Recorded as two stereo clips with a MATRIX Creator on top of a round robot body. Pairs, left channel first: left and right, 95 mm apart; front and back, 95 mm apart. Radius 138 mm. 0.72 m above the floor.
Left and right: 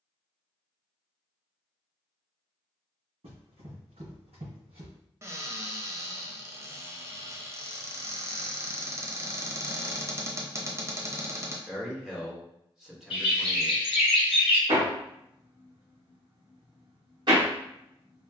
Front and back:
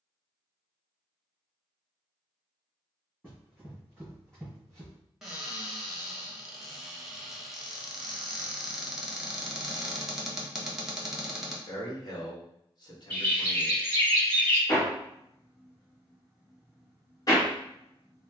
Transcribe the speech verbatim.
Ferry Hill, September twenty-eighth.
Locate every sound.
3.2 s running footsteps: 80° right, 1.9 m; by 5.0 s 85° right, 1.2 m
5.2 s a cupboard door: 100° right, 1.1 m
11.7 s a man speaking: 10° right, 1.4 m
13.1 s a bird: 65° left, 0.6 m
14.7 s hammering: 50° right, 1.8 m